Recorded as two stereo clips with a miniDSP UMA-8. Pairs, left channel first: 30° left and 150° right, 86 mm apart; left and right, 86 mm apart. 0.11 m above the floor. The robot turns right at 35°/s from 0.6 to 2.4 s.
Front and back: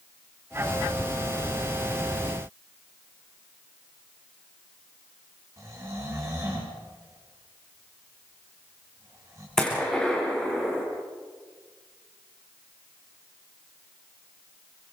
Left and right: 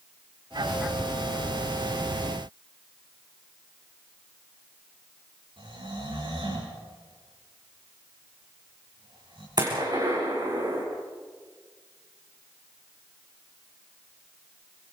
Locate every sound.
5.6 s snoring: 95° right, 9 m
9.6 s a gunshot: 55° right, 5.5 m